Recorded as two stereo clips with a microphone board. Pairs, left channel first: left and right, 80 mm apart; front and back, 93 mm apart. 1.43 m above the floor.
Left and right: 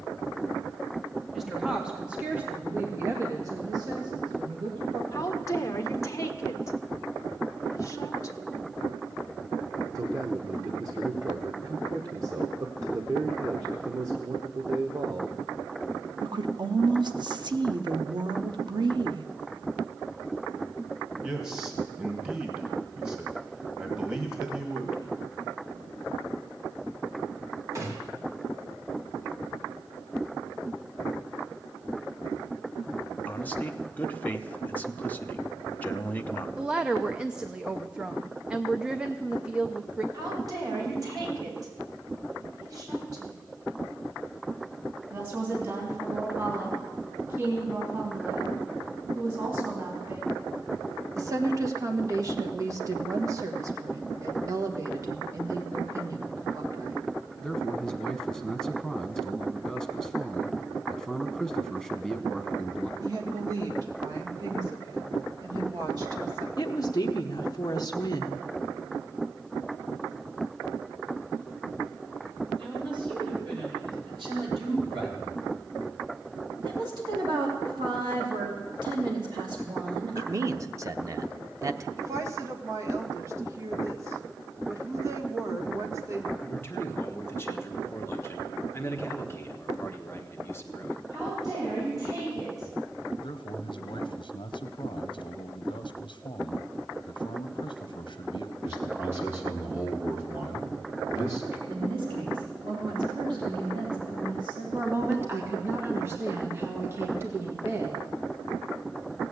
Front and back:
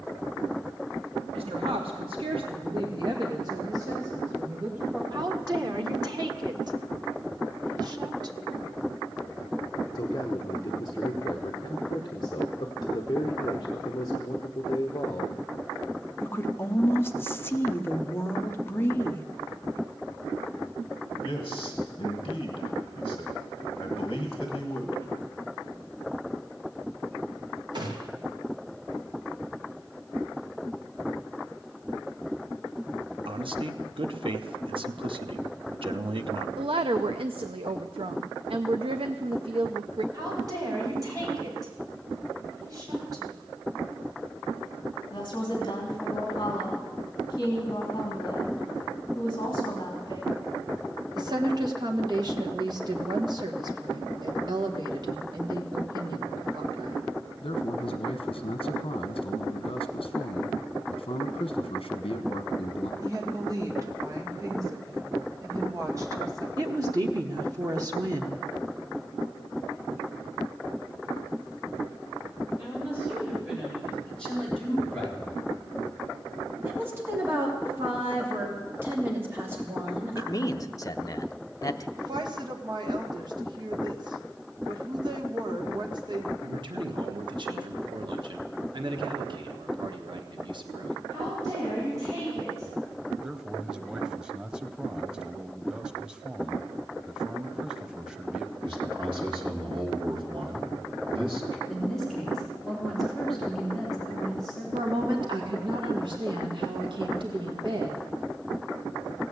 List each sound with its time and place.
1.3 s a woman speaking: 175° right, 2 m; by 5.0 s 105° right, 1.7 m
5.1 s a woman speaking: 140° left, 1.4 m
9.9 s a man speaking: 45° right, 0.9 m
16.2 s a woman speaking: 65° right, 0.9 m
21.2 s a man speaking: 35° right, 1.6 m
27.8 s a gunshot: 140° right, 1.8 m
33.2 s a man speaking: 160° left, 0.7 m
36.6 s a woman speaking: 170° right, 0.5 m
40.1 s a woman speaking: 130° right, 5 m
45.1 s a woman speaking: 45° right, 3 m
51.1 s a woman speaking: 140° right, 1.7 m
57.4 s a man speaking: 5° right, 0.9 m
63.0 s a woman speaking: 125° right, 2.5 m
66.6 s a woman speaking: 135° left, 0.8 m
72.6 s a woman speaking: 110° right, 8 m
74.0 s a man speaking: 80° right, 5 m
76.7 s a woman speaking: 115° right, 3 m
80.2 s a man speaking: 45° right, 0.8 m
82.0 s a woman speaking: 140° right, 1.6 m
86.4 s a man speaking: 150° left, 1.2 m
91.1 s a woman speaking: 130° right, 8 m
93.2 s a man speaking: 100° left, 0.8 m
98.6 s a man speaking: 150° right, 3 m
101.7 s a woman speaking: 85° right, 3 m
104.7 s a woman speaking: 150° right, 1.7 m